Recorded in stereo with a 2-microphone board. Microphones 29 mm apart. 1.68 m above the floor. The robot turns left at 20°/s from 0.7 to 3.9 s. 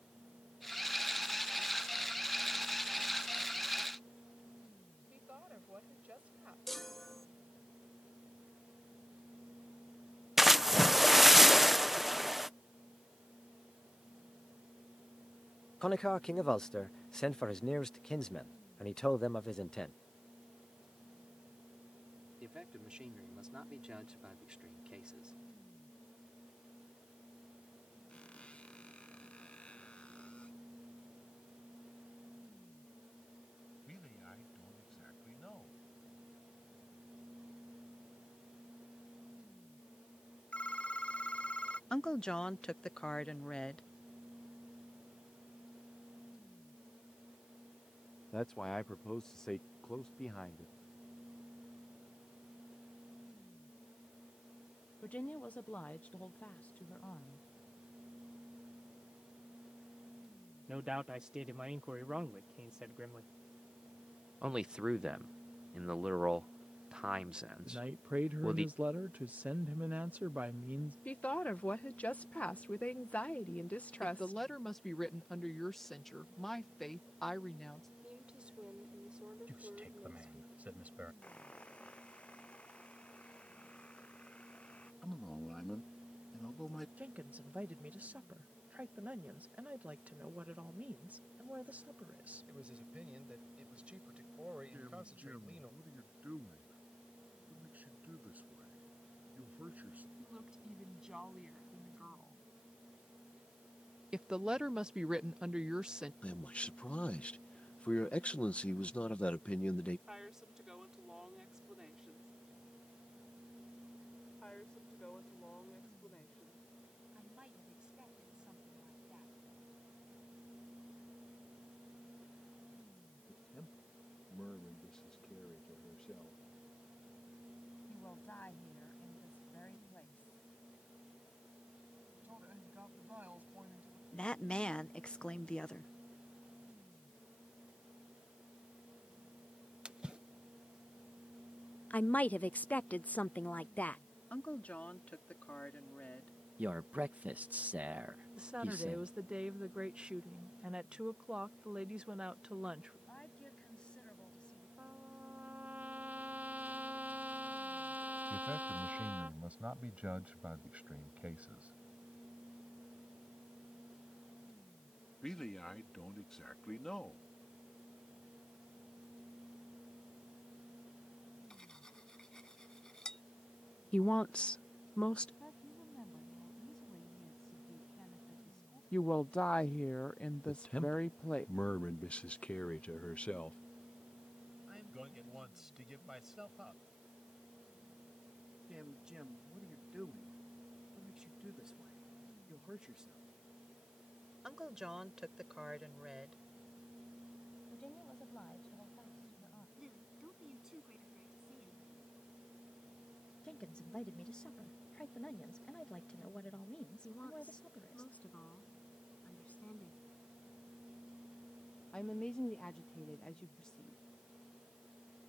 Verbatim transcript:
He thought of what had just happened. Connachar, King of Ulster, sent for his nearest kinsmen, and he told them of his intent. The effect of machinery must not be judged by the extreme cases. Really, I don't exactly know. Uncle John took the card and read, That's why I propose to stay close behind it. Virginia was obliged to hold fast to her arm. No doubt I stated my inquiry wrongly, Kane said grimly. Only through them, in the literal time sense. The knight prayed her well, in the... his letter to send him an answer by means... He thought of what had just passed with anxiety and distrust. If the letter must be written under your censure, my faith I renounce. Deuce take the man, said Miss Barrett. Come along, Lyman, and I'll go my... Jenkins invited me to supper, tripe and onions, and I'd like to know what it all means, and where the supper is. It was his opinion that it was cheaper to quarry and Jim, concentrate Jim, lean on... What are you doing? What makes you do this way? You'll hurt yourself. He looked even jollier than the girl. If the letter must be written under your censure... I am much surprised, for your excellency was not of that opinion the day... Tiresome to go into long explanations. Tiresome to go into long explanations. I might have expected something like that. Murmured Missus Carey to herself. He will die here in this very place. That man, exclaimed the other. I might have expected something like that. Uncle John took the card and read, Your breakfast, sir. Saturday was the day of the great shooting, and at two o'clock the ladies went out to lunch. I'd give considerable to see. The effect of machinery must not be judged by the extreme cases. Really, I don't exactly know. He wants most... You will die here in this very place, murmured Missus Carey to herself. I am going at once to give myself up. Jim, Jim, what are you doing? What makes you do this way? You'll hurt yourself. Uncle John took the card and read, Virginia was obliged to hold fast to her arm. Now, don't be in too great a hurry to see him. Jenkins invited me to supper, tripe and onions, and I'd like to know what it all means and where the supper is. Most of all, understanding. I'm amazingly agitated, as you perceive.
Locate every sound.
5.1 s a woman speaking: 70° right (ahead or behind)
6.7 s a chime: 15° left (ahead or behind)
10.4 s a splash: 15° right (ahead or behind)
15.8 s a man speaking: 20° left (ahead or behind)
22.4 s a man speaking: 40° right (ahead or behind)
28.1 s a squeak: 40° left (ahead or behind)
33.9 s a man speaking: 20° left (ahead or behind)
40.5 s a phone ringing: 50° left (ahead or behind)
41.9 s a woman speaking: 25° left (ahead or behind)
48.3 s a man speaking: 30° left (ahead or behind)
55.0 s a woman speaking: 70° left (ahead or behind)
60.7 s a man speaking: 40° right (ahead or behind)
64.4 s a man speaking: 30° right (ahead or behind)
67.7 s a man speaking: 80° right
71.0 s a woman speaking: 70° left (ahead or behind)
74.0 s a woman speaking: 15° left (ahead or behind)
78.0 s a woman speaking: 35° right (ahead or behind)
79.5 s a man speaking: 60° right (ahead or behind)
81.2 s sawing: 45° left (ahead or behind)
85.0 s a man speaking: 10° left (ahead or behind)
87.0 s a woman speaking: 80° right
92.5 s a man speaking: 50° right (ahead or behind)
94.7 s a man speaking: 85° right
100.2 s a woman speaking: 25° right (ahead or behind)
104.1 s a woman speaking: 30° right (ahead or behind)
106.2 s a man speaking: 45° left (ahead or behind)
110.1 s a woman speaking: 15° right (ahead or behind)
114.4 s a woman speaking: 35° left (ahead or behind)
117.1 s a woman speaking: 30° right (ahead or behind)
123.3 s a man speaking: 25° left (ahead or behind)
127.9 s a woman speaking: 80° left
132.2 s a woman speaking: 75° right (ahead or behind)
134.1 s a woman speaking: 45° left (ahead or behind)
139.8 s a splash: 35° right (ahead or behind)
141.9 s a woman speaking: 65° left (ahead or behind)
144.3 s a woman speaking: 65° left (ahead or behind)
146.6 s a man speaking: 70° right (ahead or behind)
148.4 s a woman speaking: 40° right (ahead or behind)
153.1 s a woman speaking: 40° left (ahead or behind)
154.8 s a trumpet: 75° right (ahead or behind)
158.3 s a man speaking: 65° right (ahead or behind)
165.2 s a man speaking: 15° left (ahead or behind)
171.5 s cutlery clinking: 20° left (ahead or behind)
173.9 s a woman speaking: 45° left (ahead or behind)
175.4 s a woman speaking: 15° left (ahead or behind)
178.9 s a woman speaking: 50° left (ahead or behind)
180.5 s a man speaking: 45° left (ahead or behind)
184.7 s a man speaking: 20° right (ahead or behind)
188.7 s a man speaking: 25° right (ahead or behind)
194.4 s a woman speaking: 15° right (ahead or behind)
197.7 s a woman speaking: 40° left (ahead or behind)
199.8 s a woman speaking: 25° right (ahead or behind)
203.4 s a woman speaking: 40° left (ahead or behind)
207.0 s a woman speaking: 60° left (ahead or behind)
211.9 s a woman speaking: 30° left (ahead or behind)